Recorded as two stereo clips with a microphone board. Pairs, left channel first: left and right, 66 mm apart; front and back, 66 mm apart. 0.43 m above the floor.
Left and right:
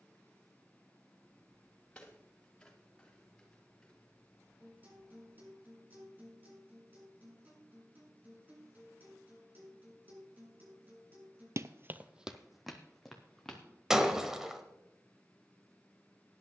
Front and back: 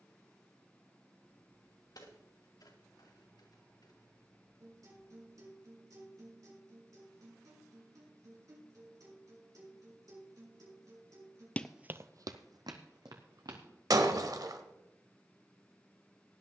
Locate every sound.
1.2 s footsteps: 25° left, 1.6 m; by 5.6 s 5° left, 6 m
4.6 s a guitar: 150° right, 6 m
11.6 s running footsteps: 65° right, 0.6 m; by 13.6 s 175° left, 2.5 m
13.9 s breaking glass: 170° right, 1.2 m